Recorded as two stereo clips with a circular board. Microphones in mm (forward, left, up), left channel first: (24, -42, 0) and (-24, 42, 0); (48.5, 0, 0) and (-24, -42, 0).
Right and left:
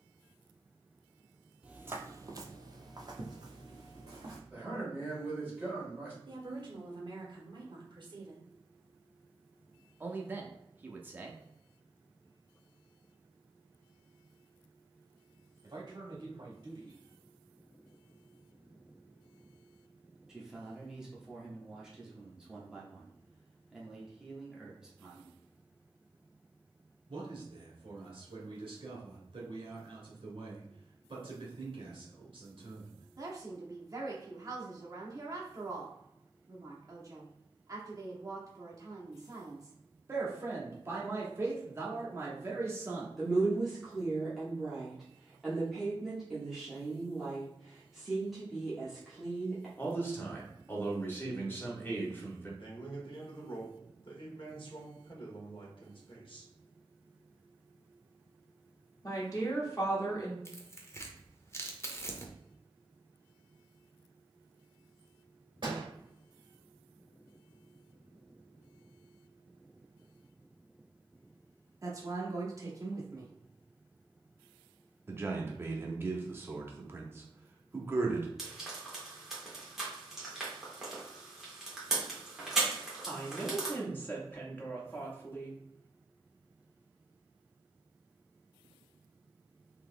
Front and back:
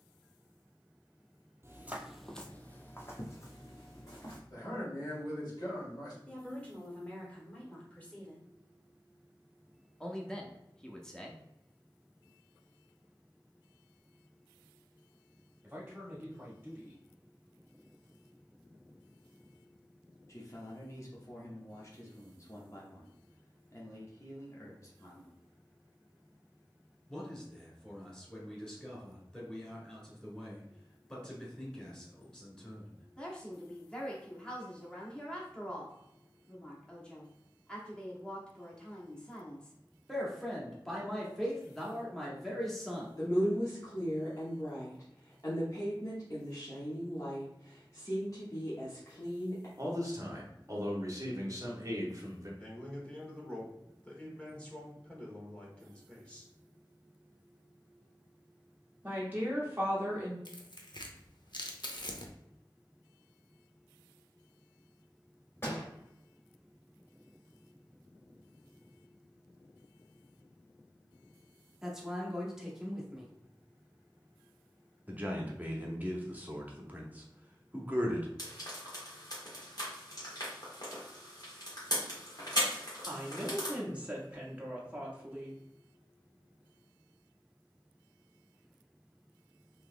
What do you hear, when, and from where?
1.6 s footsteps: 170° right, 0.6 m; by 4.4 s 75° left, 1.9 m
4.5 s a man speaking: 50° left, 2 m
6.3 s a woman speaking: 100° left, 1.3 m
10.0 s a man speaking: 95° left, 0.6 m
15.6 s a man speaking: 135° left, 1.0 m
20.3 s a man speaking: 40° left, 0.9 m
27.1 s a man speaking: 110° left, 1.9 m
33.2 s a woman speaking: 100° left, 0.9 m
40.1 s a man speaking: 115° left, 1.0 m
43.2 s a woman speaking: 35° left, 1.0 m
49.8 s a man speaking: 120° right, 1.1 m
52.6 s a man speaking: 45° right, 1.3 m
59.0 s a woman speaking: 90° right, 1.4 m
60.5 s tearing paper: straight ahead, 0.6 m
65.6 s a door slam: 90° left, 1.6 m
71.8 s a man speaking: 130° left, 0.9 m
75.1 s a man speaking: 160° left, 0.7 m
78.4 s frying: 35° left, 1.5 m
83.1 s a woman speaking: 100° right, 0.7 m